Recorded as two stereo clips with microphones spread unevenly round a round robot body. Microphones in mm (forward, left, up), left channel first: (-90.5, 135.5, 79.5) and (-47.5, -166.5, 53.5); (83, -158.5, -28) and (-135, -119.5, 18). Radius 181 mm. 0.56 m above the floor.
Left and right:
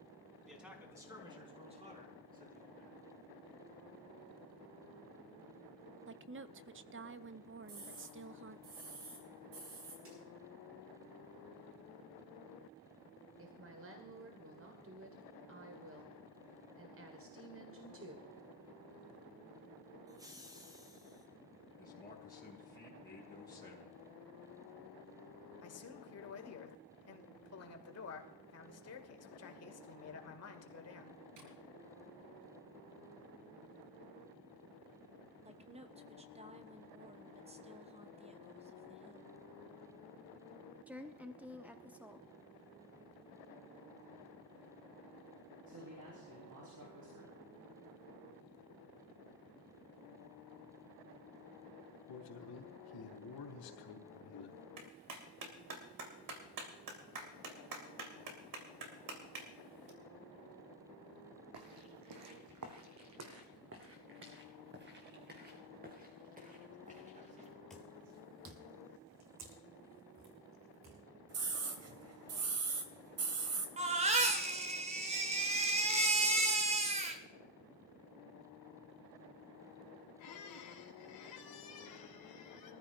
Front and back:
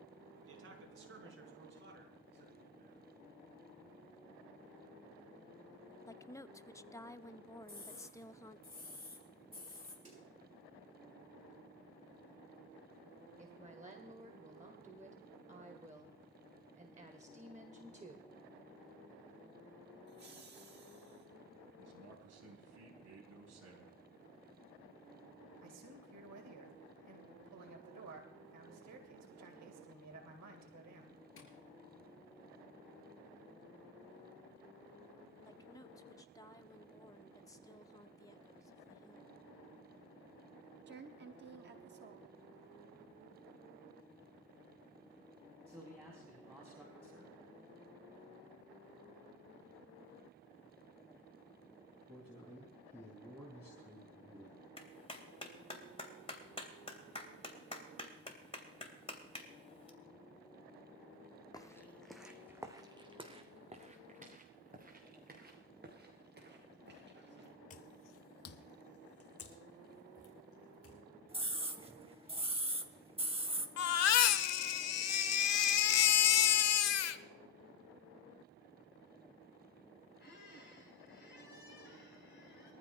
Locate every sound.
0.5 s a man speaking: 170° right, 4.5 m; by 3.1 s 140° right, 7 m
6.1 s a woman speaking: 65° right, 0.7 m
7.6 s a scream: 60° right, 6 m
10.1 s a snare drum: 130° right, 8 m
13.4 s a woman speaking: 125° right, 2.0 m
20.1 s laughter: 150° right, 1.2 m
21.8 s a man speaking: 175° left, 4.5 m
25.6 s a man speaking: 140° left, 2.5 m
31.4 s tapping: 40° right, 5.5 m
35.5 s a woman speaking: 45° right, 1.2 m
40.9 s a woman speaking: 160° right, 1.2 m
45.7 s a man speaking: 105° right, 4 m
52.1 s a man speaking: 80° left, 4 m
54.8 s a clap: 75° right, 3 m
61.5 s footsteps: 85° right, 2 m; by 67.5 s 150° right, 7 m
67.7 s footsteps: 25° left, 0.5 m; by 71.0 s 35° right, 4 m
71.3 s a scream: 120° right, 2.5 m
73.8 s a baby crying: 10° right, 0.7 m
80.2 s a squeak: 55° left, 1.9 m